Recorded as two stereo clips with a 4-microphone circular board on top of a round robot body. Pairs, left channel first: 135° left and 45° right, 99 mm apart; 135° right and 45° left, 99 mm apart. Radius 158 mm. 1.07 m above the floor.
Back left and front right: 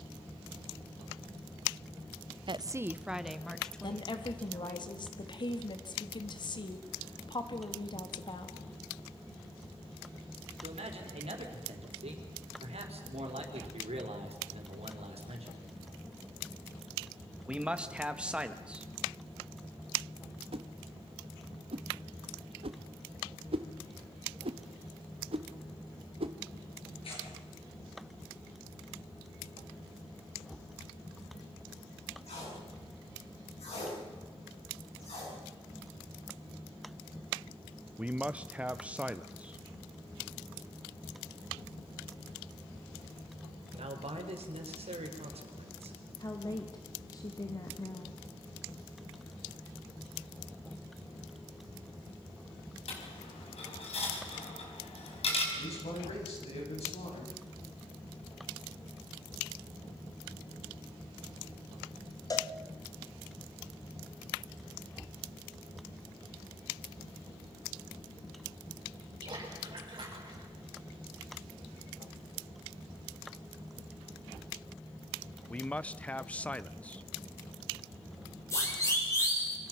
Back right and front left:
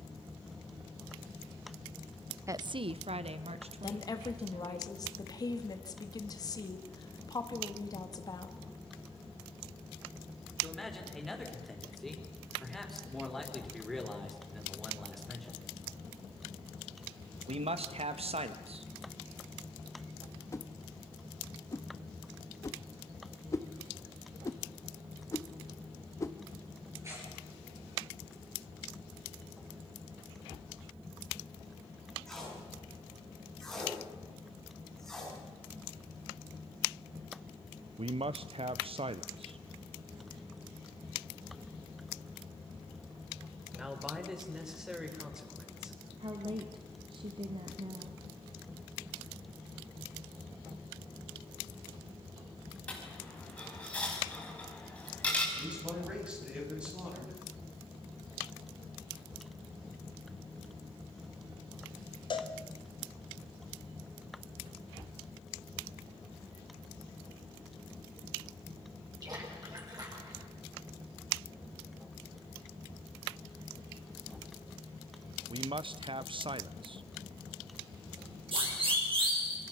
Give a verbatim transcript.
At sea, Friday, March twentieth. Then everything rises. The pavements begin to see. Popular readouts abound. To imagine another contingency, perhaps more likely to be realized than the one last mentioned. We must have silence. We must have silence. Now by this necessary consequence. How late should they not know? These one race, they have been slaughtered. We must have silence.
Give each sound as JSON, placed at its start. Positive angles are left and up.
{"t": 2.5, "sound": "a woman speaking", "azimuth_deg": -15, "distance_m": 0.6}
{"t": 3.8, "sound": "a woman speaking", "azimuth_deg": 175, "distance_m": 1.8}
{"t": 10.6, "sound": "a man speaking", "azimuth_deg": -45, "distance_m": 4.0}
{"t": 17.5, "sound": "a man speaking", "azimuth_deg": 35, "distance_m": 1.3}
{"t": 20.5, "sound": "a whoosh", "azimuth_deg": -75, "distance_m": 0.8}
{"t": 27.0, "sound": "tearing paper", "azimuth_deg": 110, "distance_m": 6.5}
{"t": 32.3, "sound": "tape being pulled", "azimuth_deg": 140, "distance_m": 8.0}
{"t": 38.0, "sound": "a man speaking", "azimuth_deg": 30, "distance_m": 0.5}
{"t": 43.7, "sound": "a man speaking", "azimuth_deg": -40, "distance_m": 3.5}
{"t": 46.2, "sound": "a woman speaking", "azimuth_deg": 80, "distance_m": 1.4}
{"t": 52.9, "sound": "a dropped coin", "azimuth_deg": 150, "distance_m": 4.5}
{"t": 55.6, "sound": "a man speaking", "azimuth_deg": 125, "distance_m": 7.5}
{"t": 62.3, "sound": "a cowbell", "azimuth_deg": -170, "distance_m": 1.6}
{"t": 69.2, "sound": "a splash", "azimuth_deg": -5, "distance_m": 6.0}
{"t": 75.5, "sound": "a man speaking", "azimuth_deg": 60, "distance_m": 0.7}
{"t": 78.5, "sound": "a siren", "azimuth_deg": 75, "distance_m": 6.0}